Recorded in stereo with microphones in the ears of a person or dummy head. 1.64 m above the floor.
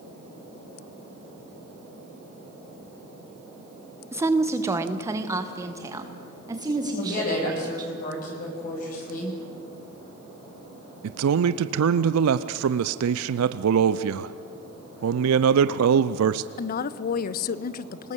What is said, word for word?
The son was adjourned, cutting off the entail. As soon as he was cautiously. It's only to turn to the left from the station at Volovia. Only another twelve versts. A knot of warriors soon entered the place.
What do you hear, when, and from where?
4.1 s a woman speaking: 20° right (ahead or behind), 0.9 m; by 7.9 s 25° right (ahead or behind), 4 m
7.0 s a woman speaking: 55° left (ahead or behind), 8 m
11.0 s a man speaking: 85° right, 0.6 m
16.6 s a woman speaking: 55° left (ahead or behind), 0.9 m